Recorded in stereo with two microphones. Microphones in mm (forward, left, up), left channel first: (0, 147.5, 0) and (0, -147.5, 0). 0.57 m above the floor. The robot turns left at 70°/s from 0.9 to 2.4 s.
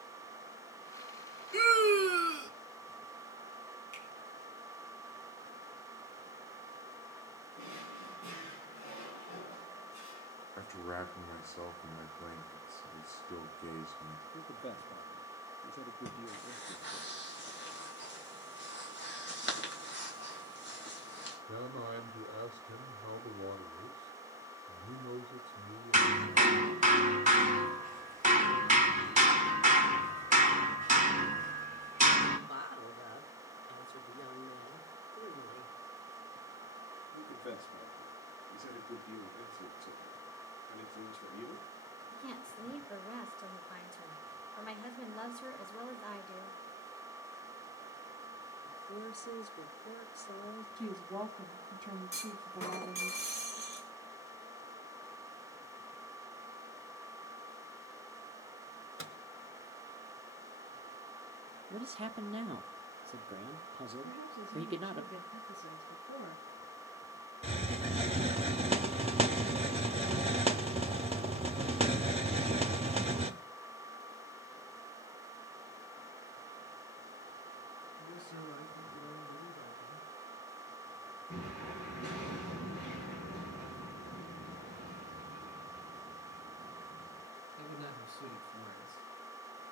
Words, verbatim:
After wrapping myself in my blankets, I still gaze me. You're the best, Bobby. We've had a good deal of this before. Now I am to ask him how the water is, and he knows it's me. Bottled up, answered the young man, gloomily. You confess, Bobby. He's had a good deal of influence over you. An influence for evil? I can't sleep or rest till he finds her, for my husband loves her as well as I do. Forces, report, souls. She is welcome, returned the chief of the Latter-day. What has happened now? Said Graham, puzzled, for he could not have been episodes before.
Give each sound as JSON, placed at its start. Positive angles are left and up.
{"t": 1.5, "sound": "a scream", "azimuth_deg": -25, "distance_m": 1.3}
{"t": 3.9, "sound": "a finger snap", "side_deg": 75, "distance_m": 4.5}
{"t": 7.6, "sound": "a drawer", "side_deg": 65, "distance_m": 6.5}
{"t": 10.6, "sound": "a man speaking", "side_deg": 10, "distance_m": 1.7}
{"t": 14.3, "sound": "a man speaking", "side_deg": 20, "distance_m": 0.7}
{"t": 16.1, "sound": "breathing", "side_deg": 40, "distance_m": 3.5}
{"t": 21.5, "sound": "a man speaking", "side_deg": -40, "distance_m": 1.4}
{"t": 25.9, "sound": "hammering", "side_deg": -25, "distance_m": 2.5}
{"t": 32.5, "sound": "a woman speaking", "side_deg": 40, "distance_m": 2.0}
{"t": 37.1, "sound": "a man speaking", "side_deg": 45, "distance_m": 8.5}
{"t": 42.1, "sound": "a woman speaking", "side_deg": 5, "distance_m": 2.5}
{"t": 48.6, "sound": "a woman speaking", "side_deg": 35, "distance_m": 1.4}
{"t": 50.8, "sound": "a woman speaking", "side_deg": 5, "distance_m": 1.6}
{"t": 52.1, "sound": "a clunk", "side_deg": 25, "distance_m": 3.0}
{"t": 59.0, "sound": "a microwave", "side_deg": -45, "distance_m": 1.2}
{"t": 61.7, "sound": "a man speaking", "side_deg": -20, "distance_m": 0.6}
{"t": 64.0, "sound": "a woman speaking", "side_deg": 50, "distance_m": 9.0}
{"t": 67.4, "sound": "a hiss", "side_deg": -20, "distance_m": 1.0}
{"t": 78.0, "sound": "a man speaking", "side_deg": 55, "distance_m": 7.0}
{"t": 81.3, "sound": "an explosion", "side_deg": 40, "distance_m": 9.5}
{"t": 87.6, "sound": "a man speaking", "side_deg": 30, "distance_m": 6.5}